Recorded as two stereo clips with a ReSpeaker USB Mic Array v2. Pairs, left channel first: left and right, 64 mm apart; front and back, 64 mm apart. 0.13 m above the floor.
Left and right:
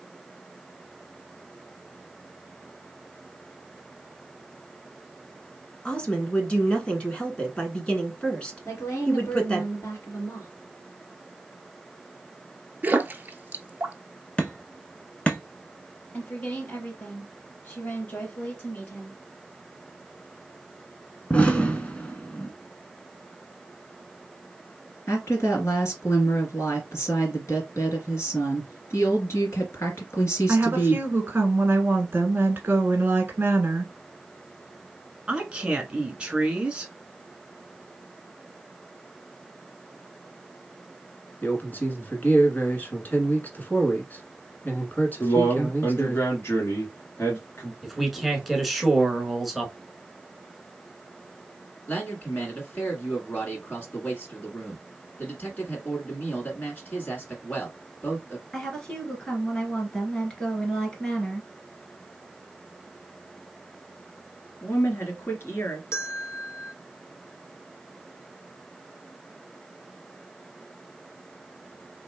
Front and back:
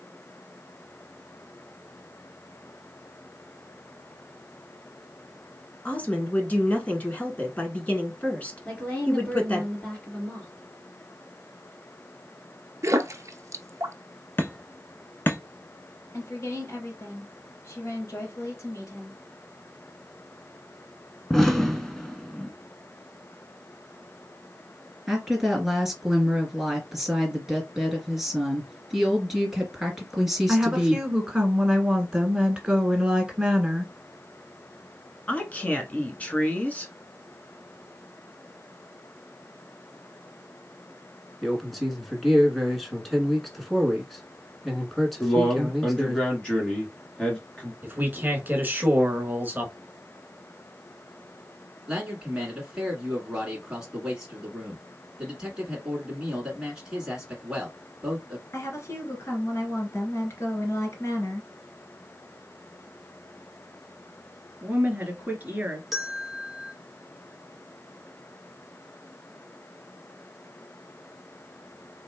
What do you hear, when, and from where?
5.8 s a woman speaking: 35° left, 1.3 m
8.7 s a woman speaking: 65° left, 2 m
12.8 s a splash: 150° right, 0.6 m
14.4 s hammering: 25° left, 0.9 m
16.1 s a woman speaking: 35° left, 2.5 m
21.3 s an explosion: 75° left, 0.8 m
25.1 s a woman speaking: 95° left, 2.0 m
30.5 s a woman speaking: 115° right, 1.5 m
35.3 s a woman speaking: 35° right, 1.1 m
41.4 s a man speaking: 85° left, 1.3 m
45.2 s a man speaking: 65° left, 1.8 m
47.8 s a man speaking: 175° left, 1.3 m
51.9 s a man speaking: 115° left, 1.4 m
58.5 s a woman speaking: 15° left, 1.8 m
64.6 s a woman speaking: 125° left, 1.6 m
65.9 s a bell: 85° left, 1.2 m